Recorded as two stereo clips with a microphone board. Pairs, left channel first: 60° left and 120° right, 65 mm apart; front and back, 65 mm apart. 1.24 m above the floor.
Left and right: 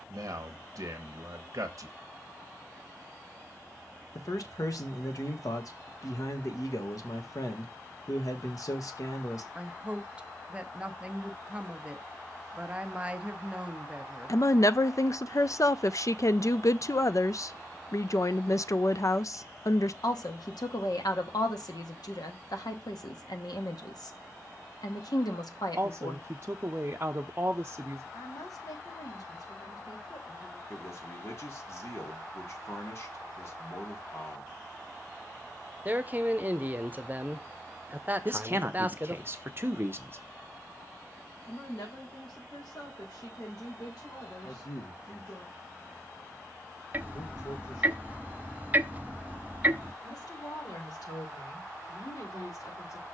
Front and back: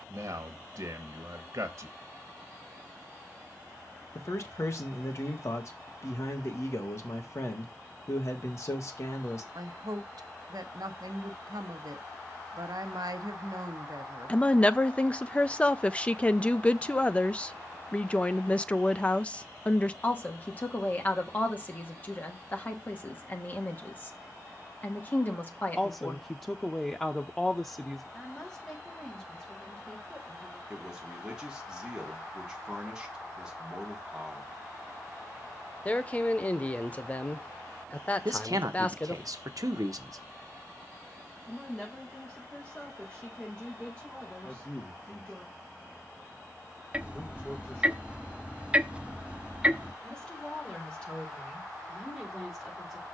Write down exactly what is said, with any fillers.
Now, damn you, I've got to. The first person in the dream thoughts behind the ego was my friend, who had been so scandalous. I hoped that nothing would come of it, but I might have known better. Emma never thinks of herself if she can do good to others, rejoined Mister Woodhouse. Under also, he took away out of all the cities of Judah the high places and the images, and the kingdom was quiet. Also, before. he took away out of all the cities. I must make arrangements for him to be put into the... It was religious zeal which furnished this motive power. There came an Indian to them at that this time. This cannot be the case for two reasons. Emma never thinks of herself if she can do good to others. I do. Mister Waller has told me. Then they glanced up into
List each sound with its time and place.
0.1 s a man speaking: 155° right, 1.0 m
4.2 s a man speaking: 40° left, 1.5 m
9.6 s a woman speaking: 165° left, 0.9 m
14.3 s a woman speaking: 65° left, 0.5 m
20.0 s a woman speaking: 60° left, 1.5 m
25.8 s a woman speaking: 80° right, 0.5 m
28.1 s a woman speaking: 80° left, 2.5 m
30.7 s a man speaking: 100° left, 2.5 m
35.9 s a man speaking: 65° right, 0.7 m
38.2 s a man speaking: 170° right, 0.8 m
41.4 s a woman speaking: 70° left, 3.5 m
44.4 s a man speaking: 65° left, 1.2 m
46.9 s ticking: 135° right, 0.5 m
50.0 s a woman speaking: 75° left, 3 m
51.9 s a woman speaking: 85° left, 4 m